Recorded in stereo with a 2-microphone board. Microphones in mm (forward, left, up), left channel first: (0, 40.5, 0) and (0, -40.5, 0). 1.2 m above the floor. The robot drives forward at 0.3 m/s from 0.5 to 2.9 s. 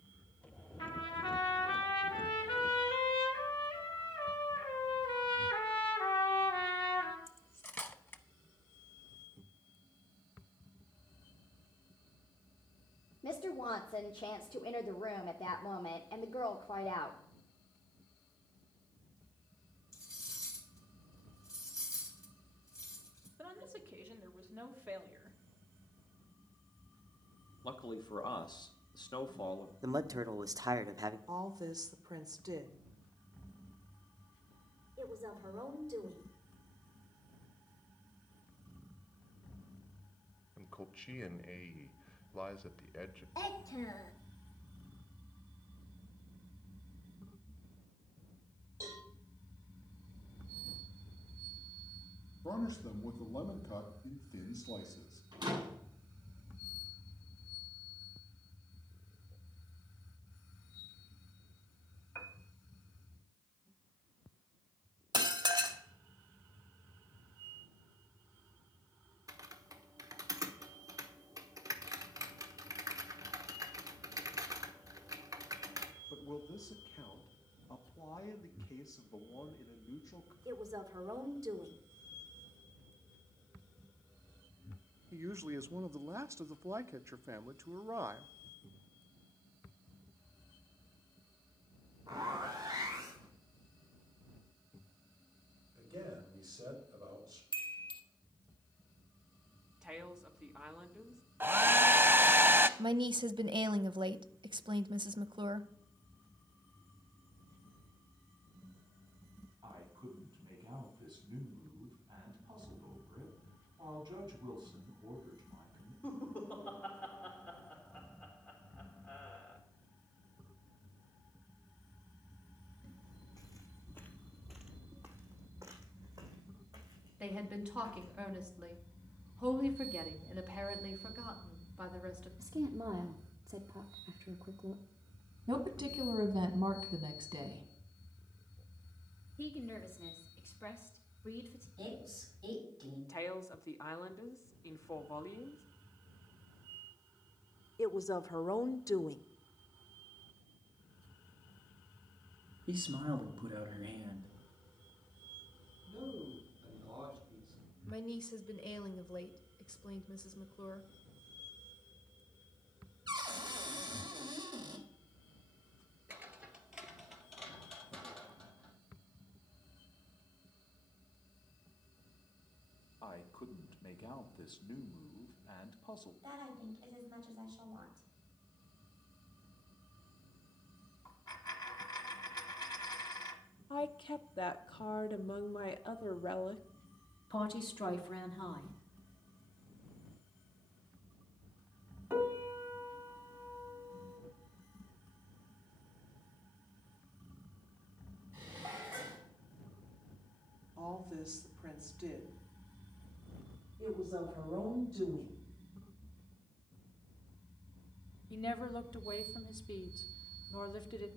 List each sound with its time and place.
0.8 s a trumpet: 75° left (ahead or behind), 2 m; by 7.2 s 85° left, 2 m
7.3 s cutlery clinking: 25° left (ahead or behind), 0.8 m
13.2 s a woman speaking: 80° left, 0.9 m
19.9 s cutlery clinking: 45° left (ahead or behind), 3 m
23.4 s a woman speaking: 20° right (ahead or behind), 1.7 m
27.6 s a man speaking: 60° left (ahead or behind), 0.9 m
29.8 s a man speaking: 45° right (ahead or behind), 0.6 m
31.3 s a woman speaking: 45° right (ahead or behind), 1.2 m
35.0 s a woman speaking: 40° right (ahead or behind), 3 m
40.6 s a man speaking: 10° left (ahead or behind), 0.6 m
43.4 s a child speaking: 45° left (ahead or behind), 1.0 m
48.8 s a cowbell: 30° right (ahead or behind), 7.5 m
52.4 s a man speaking: 55° left (ahead or behind), 2.5 m
55.3 s a door slam: 55° right (ahead or behind), 8 m
62.1 s a piano: 25° left (ahead or behind), 1.4 m
65.1 s dishes clattering: 60° right (ahead or behind), 1.5 m
69.3 s typing on a keyboard: 40° right (ahead or behind), 1.1 m
76.1 s a man speaking: 45° left (ahead or behind), 1.2 m
80.5 s a woman speaking: 40° right (ahead or behind), 1.5 m
85.1 s a man speaking: 35° right (ahead or behind), 0.5 m
92.1 s a zipper: 45° right (ahead or behind), 3.5 m
95.8 s a man speaking: 45° right (ahead or behind), 5 m
97.5 s a chime: 75° left (ahead or behind), 1.4 m
99.8 s a woman speaking: 10° right (ahead or behind), 1.3 m
101.4 s a hair dryer: 25° right (ahead or behind), 0.6 m
102.8 s a woman speaking: 75° right (ahead or behind), 0.6 m
109.6 s a man speaking: 55° right (ahead or behind), 7.5 m
116.0 s laughter: 20° left (ahead or behind), 4 m
122.8 s footsteps: 60° left (ahead or behind), 2.5 m; by 128.2 s 50° right (ahead or behind), 6 m
127.2 s a woman speaking: 15° right (ahead or behind), 2 m
132.4 s a woman speaking: 40° right (ahead or behind), 0.8 m
135.5 s a woman speaking: 65° right (ahead or behind), 1.3 m
139.4 s a woman speaking: 35° left (ahead or behind), 2 m
141.8 s a woman speaking: 50° right (ahead or behind), 8.5 m
143.1 s a woman speaking: 40° left (ahead or behind), 0.8 m
147.8 s a woman speaking: 45° left (ahead or behind), 0.5 m
152.7 s a man speaking: 70° right (ahead or behind), 2 m
155.9 s a man speaking: 60° right (ahead or behind), 5.5 m
157.9 s a woman speaking: 55° left (ahead or behind), 0.9 m
163.1 s a cupboard door: 60° right (ahead or behind), 1.5 m
166.1 s footsteps: 25° right (ahead or behind), 1.4 m; by 168.7 s 15° left (ahead or behind), 3 m
173.0 s a man speaking: 65° left (ahead or behind), 1.0 m
176.2 s a woman speaking: 50° right (ahead or behind), 5 m
181.1 s a dropped coin: 55° left (ahead or behind), 1.6 m
183.7 s a woman speaking: 85° left, 0.7 m
187.3 s a woman speaking: 75° left (ahead or behind), 1.5 m
192.1 s a piano: 25° right (ahead or behind), 1.7 m
198.3 s dishes clattering: 25° right (ahead or behind), 6.5 m
200.8 s a woman speaking: 15° right (ahead or behind), 3 m
203.8 s a woman speaking: 45° right (ahead or behind), 5.5 m
208.3 s a woman speaking: 65° left (ahead or behind), 0.9 m